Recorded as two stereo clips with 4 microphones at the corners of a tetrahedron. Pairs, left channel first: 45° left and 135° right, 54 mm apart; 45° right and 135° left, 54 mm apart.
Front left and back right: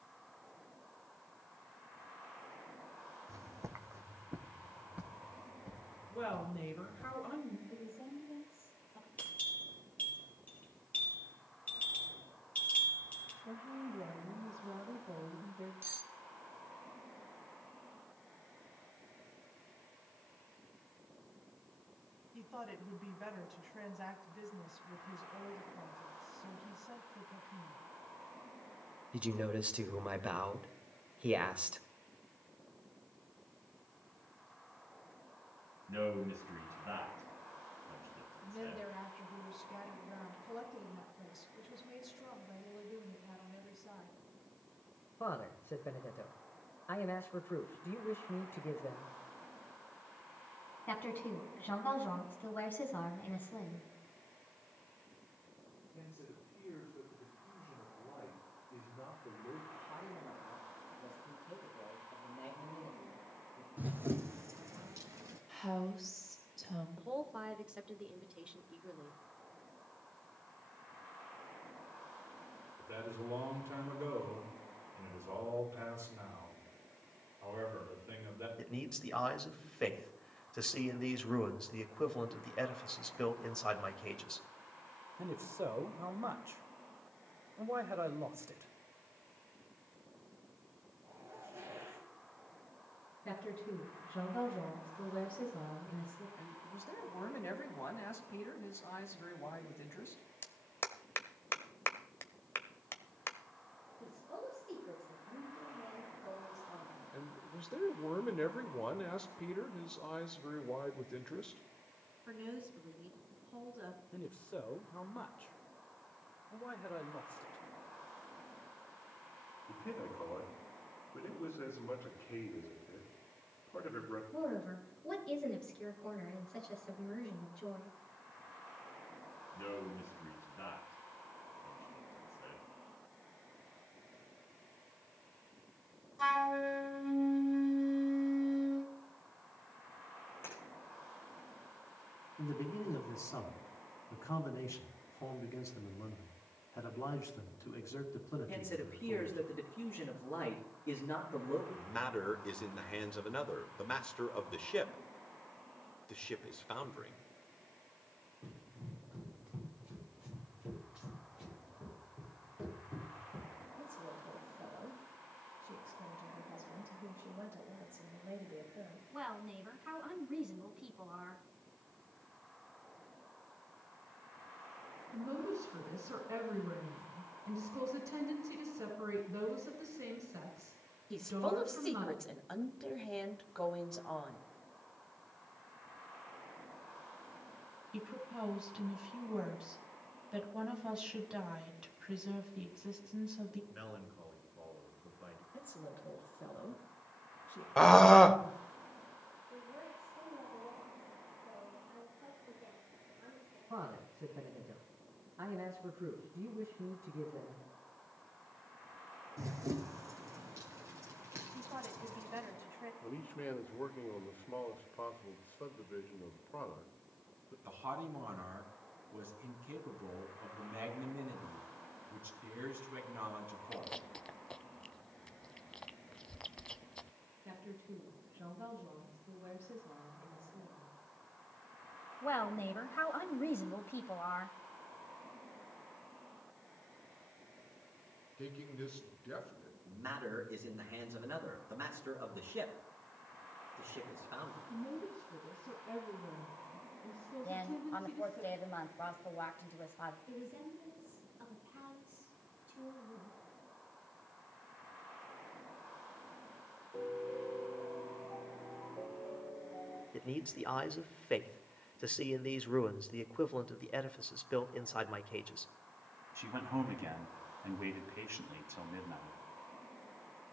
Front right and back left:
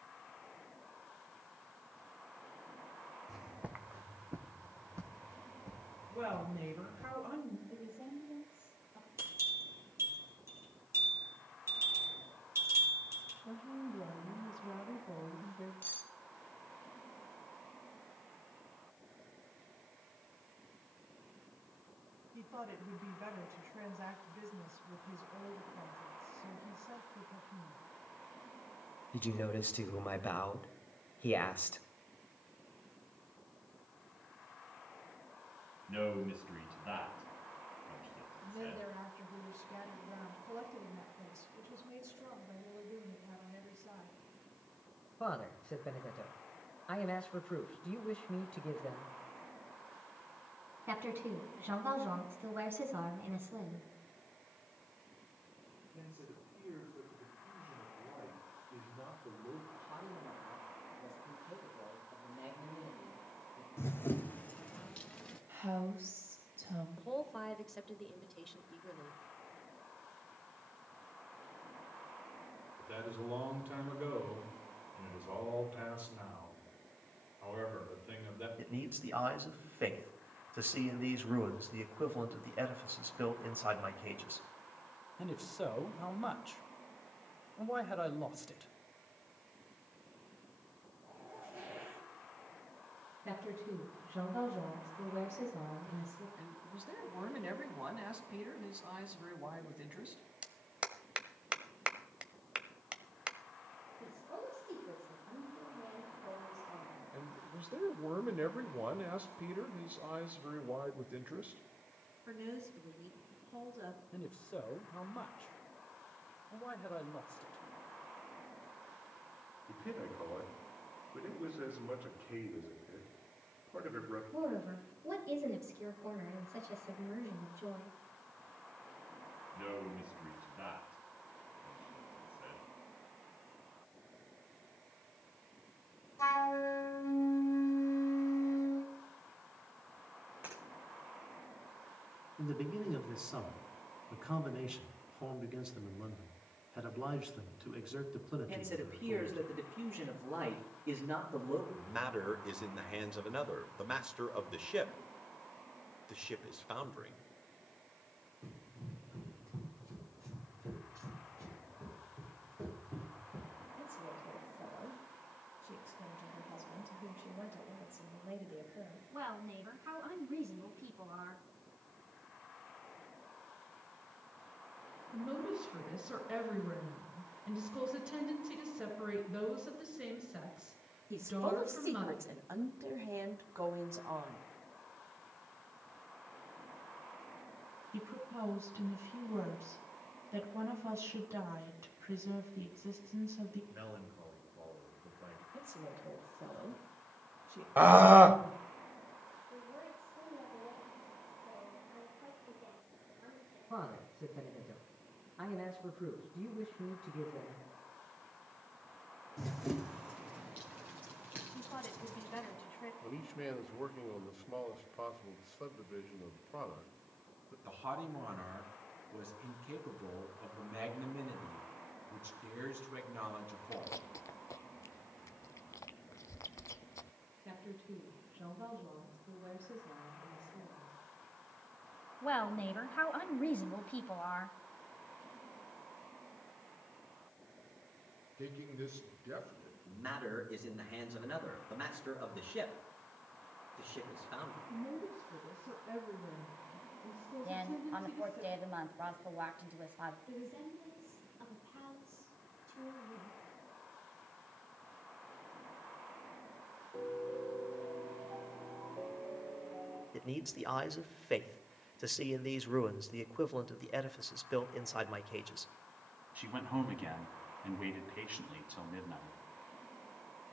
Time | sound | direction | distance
3.3 | footsteps | 140° right | 1.0 m
6.1 | a woman speaking | 110° left | 6 m
7.7 | a woman speaking | 80° left | 9 m
9.2 | a bell | 110° left | 5.5 m
13.4 | a woman speaking | 135° right | 2.5 m
15.8 | cutlery clinking | 90° right | 2 m
22.3 | a woman speaking | 140° left | 3.5 m
29.1 | a man speaking | 75° right | 1.2 m
35.9 | a man speaking | 165° right | 7 m
38.4 | a woman speaking | 140° left | 4.5 m
45.2 | a man speaking | 20° left | 1.3 m
50.9 | a woman speaking | 100° left | 3 m
55.9 | a man speaking | 95° left | 7.5 m
59.7 | a man speaking | 110° left | 8 m
63.8 | running footsteps | 75° right | 0.9 m
65.5 | a woman speaking | 135° left | 1.4 m
67.0 | a woman speaking | 115° right | 1.3 m
72.8 | a man speaking | 175° right | 8.5 m
78.6 | a man speaking | 120° left | 2 m
85.2 | a man speaking | 135° right | 1.4 m
91.0 | a zipper | straight behind | 6 m
93.2 | a woman speaking | 105° left | 6.5 m
96.4 | a man speaking | 80° left | 3 m
100.4 | a clap | 75° left | 1.0 m
104.0 | a woman speaking | 135° left | 7.5 m
107.1 | a man speaking | 110° left | 1.0 m
112.3 | a woman speaking | 165° left | 3.5 m
114.1 | a man speaking | 5° left | 0.9 m
119.7 | a man speaking | 85° left | 5 m
124.3 | a woman speaking | 120° left | 7 m
129.5 | a man speaking | 80° left | 6 m
136.2 | a flute | 45° right | 1.7 m
140.4 | breaking glass | 90° left | 9.5 m
142.4 | a man speaking | 65° left | 3 m
148.5 | a man speaking | 95° left | 6 m
151.8 | a man speaking | 90° left | 1.1 m
158.4 | running footsteps | 160° left | 9.5 m
163.8 | a woman speaking | 175° left | 7.5 m
169.1 | a woman speaking | 150° left | 2.5 m
175.1 | a woman speaking | 150° right | 4 m
181.1 | a woman speaking | 125° left | 1.9 m
187.9 | a woman speaking | 150° left | 3 m
193.7 | a man speaking | 140° left | 5 m
195.5 | a woman speaking | 100° left | 4.5 m
197.8 | a scream | 120° left | 1.2 m
199.5 | a woman speaking | 155° left | 6.5 m
203.7 | a man speaking | 160° right | 2.5 m
209.4 | running footsteps | 125° right | 1.2 m
211.5 | a woman speaking | 100° right | 2 m
213.0 | a man speaking | 45° left | 1.5 m
217.7 | a man speaking | straight behind | 4 m
223.7 | chewing | 30° right | 0.5 m
227.4 | a woman speaking | 175° left | 9 m
232.2 | a woman speaking | 15° left | 1.5 m
238.4 | a man speaking | 115° left | 4 m
239.9 | a man speaking | 175° right | 4.5 m
244.7 | a woman speaking | 110° left | 3.5 m
247.4 | a woman speaking | 90° left | 2 m
250.2 | a woman speaking | 170° left | 8 m
256.9 | a piano | 105° left | 8 m
260.1 | a man speaking | 45° left | 0.8 m
266.4 | a man speaking | 165° right | 2 m